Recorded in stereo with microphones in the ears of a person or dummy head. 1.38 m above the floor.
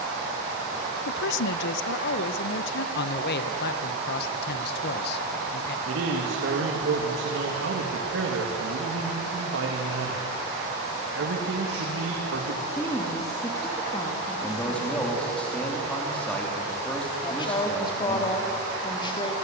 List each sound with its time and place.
1.1 s a woman speaking: 65° left (ahead or behind), 0.6 m; by 2.9 s 55° left (ahead or behind), 1.5 m
3.0 s a man speaking: 60° left (ahead or behind), 1.5 m
5.9 s a man speaking: 65° right (ahead or behind), 2.5 m
12.7 s a woman speaking: 15° left (ahead or behind), 2.5 m
14.4 s a man speaking: 5° left (ahead or behind), 3.5 m
17.2 s a woman speaking: 25° left (ahead or behind), 2.5 m